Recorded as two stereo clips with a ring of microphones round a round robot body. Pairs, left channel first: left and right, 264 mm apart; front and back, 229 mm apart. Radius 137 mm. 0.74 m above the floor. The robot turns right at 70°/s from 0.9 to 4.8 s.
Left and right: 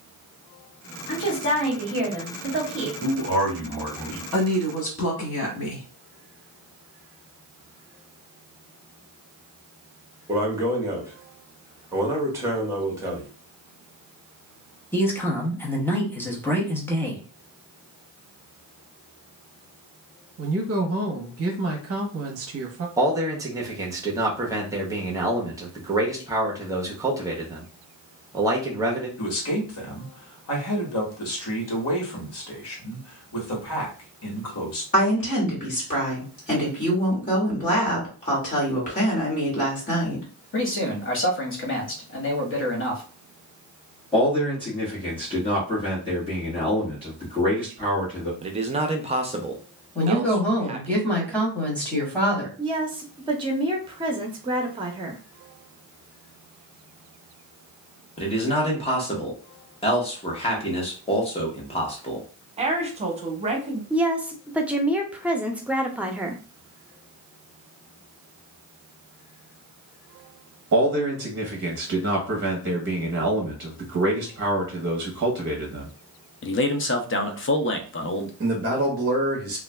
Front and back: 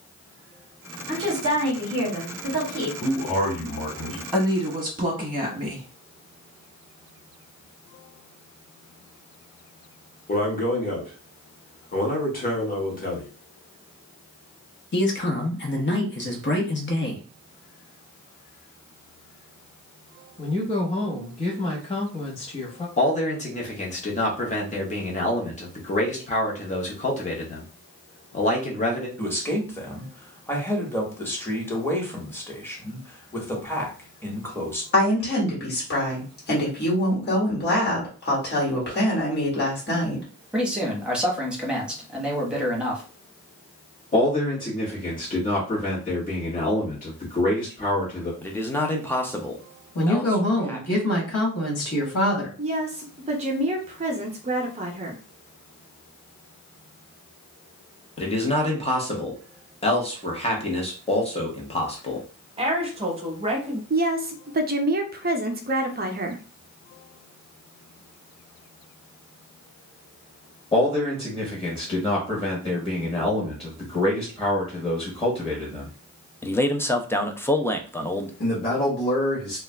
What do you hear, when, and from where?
1.1 s a woman speaking: 130° left, 1.8 m; by 2.9 s 105° right, 1.8 m
3.0 s a man speaking: 95° right, 1.8 m; by 4.2 s 10° right, 1.8 m
4.3 s a woman speaking: 80° left, 1.0 m; by 5.9 s 115° left, 1.0 m
10.3 s a man speaking: 15° right, 1.1 m
14.9 s a man speaking: 10° left, 0.9 m
20.4 s a woman speaking: 65° right, 0.7 m
23.0 s a man speaking: 25° right, 0.8 m
29.2 s a man speaking: 80° left, 1.3 m
34.9 s a woman speaking: 35° left, 1.6 m
40.5 s a man speaking: 95° left, 1.3 m
44.1 s a man speaking: 30° left, 1.3 m
48.4 s a man speaking: 70° right, 0.5 m
50.0 s a woman speaking: 5° left, 1.3 m
52.6 s a woman speaking: 145° right, 0.5 m
58.2 s a man speaking: 40° left, 1.0 m
62.6 s a woman speaking: 140° right, 0.8 m
63.9 s a woman speaking: 175° right, 0.5 m
70.7 s a man speaking: 60° right, 0.8 m
76.4 s a man speaking: 75° left, 0.5 m
78.4 s a man speaking: 40° right, 0.7 m